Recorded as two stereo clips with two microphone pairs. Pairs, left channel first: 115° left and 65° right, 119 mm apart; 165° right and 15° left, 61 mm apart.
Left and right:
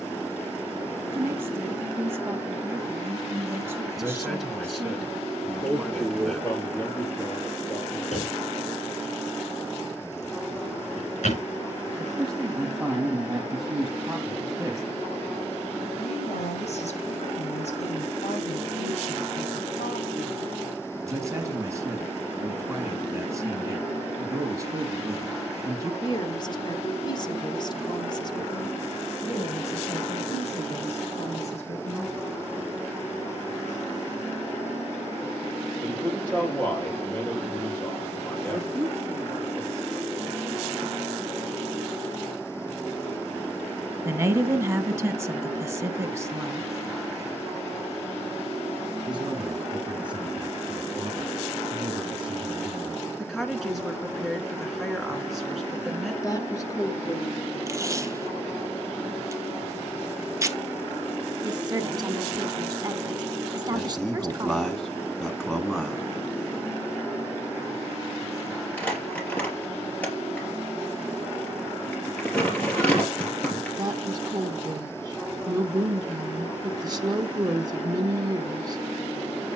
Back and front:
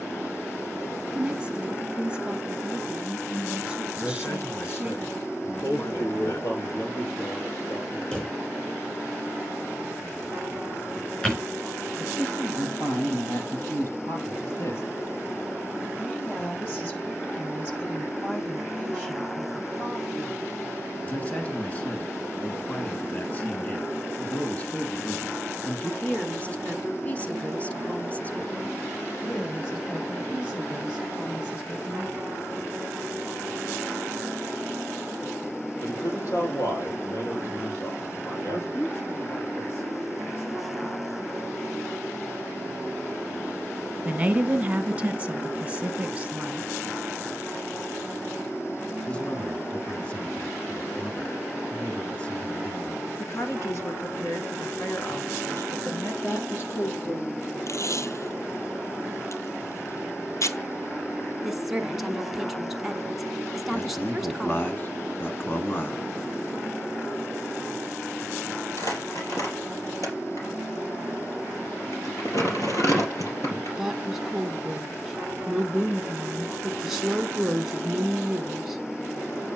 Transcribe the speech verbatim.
Next, please call the telephone and make sure to I said to myself, hopefully we'll come The system can find that I confused possible twist. Meanwhile, this is quick hands putting five medication to take a coffee. As I sat in my study, all quiet in that same air, the door was hurriedly opened, and who? Here, Missus Pepper, piece of goodies to call Missus Whitmore. Here, Missus Pepper, piece of goodies to call Missus Whitmore. But he couldn't tell why the manner of the news officer find out. There's been some ruckus. The native inhabitants of the Pacific Slum. His mother offered the centipede to her father, who never saw her again. The cottages were prepared for the higher officers, but the met that was cold going. This servant under patronage Edwards established the first colony. Flies about twelve miles. That was cold gauge. No boom time, but the slow growth of many years.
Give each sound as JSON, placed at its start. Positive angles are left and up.
{"t": 1.1, "sound": "a woman speaking", "azimuth_deg": -35, "distance_m": 1.6}
{"t": 4.0, "sound": "a man speaking", "azimuth_deg": -155, "distance_m": 1.8}
{"t": 5.5, "sound": "a man speaking", "azimuth_deg": -175, "distance_m": 4.0}
{"t": 8.1, "sound": "a drawer", "azimuth_deg": 125, "distance_m": 6.0}
{"t": 12.0, "sound": "a man speaking", "azimuth_deg": -130, "distance_m": 4.0}
{"t": 16.0, "sound": "a woman speaking", "azimuth_deg": 135, "distance_m": 6.5}
{"t": 21.1, "sound": "a man speaking", "azimuth_deg": -120, "distance_m": 1.5}
{"t": 26.0, "sound": "a woman speaking", "azimuth_deg": 140, "distance_m": 1.5}
{"t": 29.2, "sound": "a woman speaking", "azimuth_deg": 140, "distance_m": 5.0}
{"t": 35.8, "sound": "a man speaking", "azimuth_deg": -170, "distance_m": 5.0}
{"t": 38.4, "sound": "a man speaking", "azimuth_deg": -130, "distance_m": 2.5}
{"t": 44.0, "sound": "a woman speaking", "azimuth_deg": -30, "distance_m": 1.2}
{"t": 49.1, "sound": "a man speaking", "azimuth_deg": -105, "distance_m": 2.5}
{"t": 53.2, "sound": "a woman speaking", "azimuth_deg": -155, "distance_m": 2.5}
{"t": 56.2, "sound": "a woman speaking", "azimuth_deg": 170, "distance_m": 2.5}
{"t": 57.7, "sound": "tape being pulled", "azimuth_deg": -135, "distance_m": 0.8}
{"t": 61.4, "sound": "a woman speaking", "azimuth_deg": -70, "distance_m": 1.5}
{"t": 63.7, "sound": "a man speaking", "azimuth_deg": -160, "distance_m": 1.3}
{"t": 68.8, "sound": "crumpling", "azimuth_deg": -170, "distance_m": 4.5}
{"t": 73.8, "sound": "a woman speaking", "azimuth_deg": -65, "distance_m": 1.1}